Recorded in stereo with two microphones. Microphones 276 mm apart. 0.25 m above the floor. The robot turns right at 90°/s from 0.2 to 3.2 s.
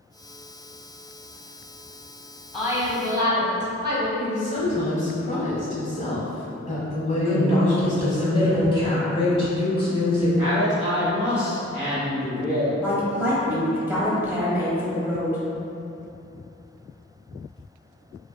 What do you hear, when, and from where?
2.5 s a woman speaking: straight behind, 1.2 m; by 4.1 s 125° right, 1.2 m
4.2 s a woman speaking: 25° left (ahead or behind), 1.0 m
7.2 s a woman speaking: 20° left (ahead or behind), 1.4 m
10.4 s a man speaking: 25° right (ahead or behind), 1.1 m
12.8 s a woman speaking: 5° right (ahead or behind), 1.0 m